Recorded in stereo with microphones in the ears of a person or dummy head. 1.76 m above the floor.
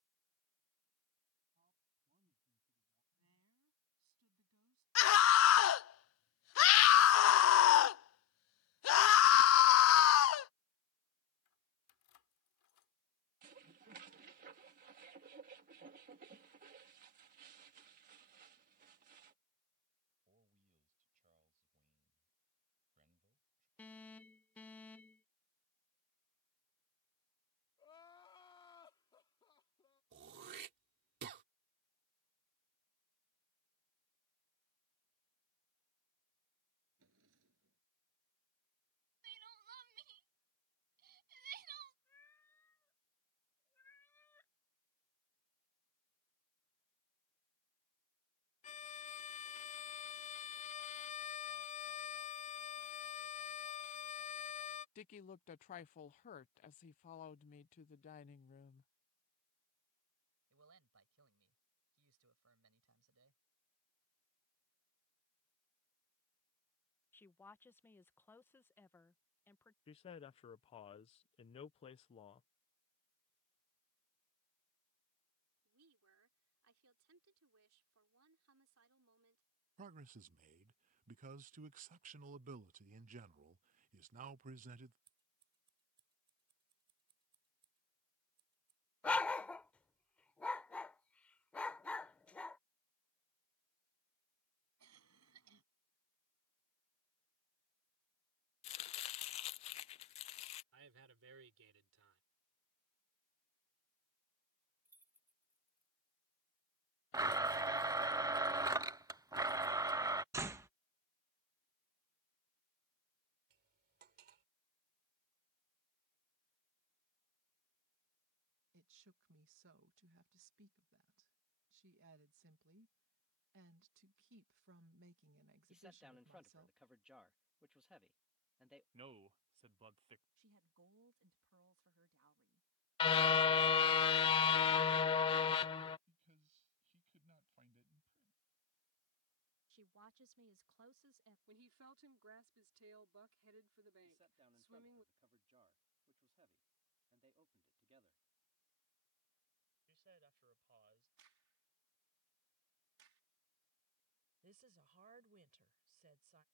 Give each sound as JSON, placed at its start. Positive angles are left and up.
{"t": 1.6, "sound": "a man speaking", "side_deg": -45}
{"t": 3.1, "sound": "a woman speaking", "side_deg": -85}
{"t": 5.0, "sound": "a scream", "side_deg": 80}
{"t": 11.4, "sound": "keys jangling", "side_deg": 80}
{"t": 13.4, "sound": "dishes clattering", "side_deg": -50}
{"t": 20.3, "sound": "a man speaking", "side_deg": -45}
{"t": 23.8, "sound": "an alarm", "side_deg": 5}
{"t": 27.8, "sound": "crying", "side_deg": 30}
{"t": 30.1, "sound": "throat clearing", "side_deg": -60}
{"t": 37.0, "sound": "a drawer", "side_deg": -80}
{"t": 39.2, "sound": "crying", "side_deg": -55}
{"t": 42.0, "sound": "a cat meowing", "side_deg": 15}
{"t": 48.6, "sound": "a violin", "side_deg": 40}
{"t": 55.0, "sound": "a woman speaking", "side_deg": 30}
{"t": 60.5, "sound": "a man speaking", "side_deg": -65}
{"t": 67.1, "sound": "a woman speaking", "side_deg": 15}
{"t": 69.9, "sound": "a man speaking", "side_deg": 30}
{"t": 75.7, "sound": "a woman speaking", "side_deg": -85}
{"t": 79.8, "sound": "a man speaking", "side_deg": -35}
{"t": 85.1, "sound": "scissors", "side_deg": -20}
{"t": 89.0, "sound": "a dog barking", "side_deg": 5}
{"t": 94.8, "sound": "a cough", "side_deg": -90}
{"t": 98.6, "sound": "chopping", "side_deg": 30}
{"t": 100.7, "sound": "a man speaking", "side_deg": -80}
{"t": 104.8, "sound": "keys jangling", "side_deg": -15}
{"t": 107.1, "sound": "a blender", "side_deg": -15}
{"t": 110.3, "sound": "a door slam", "side_deg": -20}
{"t": 113.5, "sound": "cutlery clinking", "side_deg": -55}
{"t": 118.7, "sound": "a woman speaking", "side_deg": -55}
{"t": 125.7, "sound": "a man speaking", "side_deg": -10}
{"t": 128.9, "sound": "a man speaking", "side_deg": -25}
{"t": 130.4, "sound": "a woman speaking", "side_deg": -60}
{"t": 133.0, "sound": "a car horn", "side_deg": 25}
{"t": 136.1, "sound": "a man speaking", "side_deg": -40}
{"t": 139.7, "sound": "a woman speaking", "side_deg": -60}
{"t": 141.5, "sound": "a woman speaking", "side_deg": -75}
{"t": 144.0, "sound": "a man speaking", "side_deg": -25}
{"t": 149.9, "sound": "a man speaking", "side_deg": -55}
{"t": 151.2, "sound": "a crack", "side_deg": -70}
{"t": 154.4, "sound": "a woman speaking", "side_deg": -40}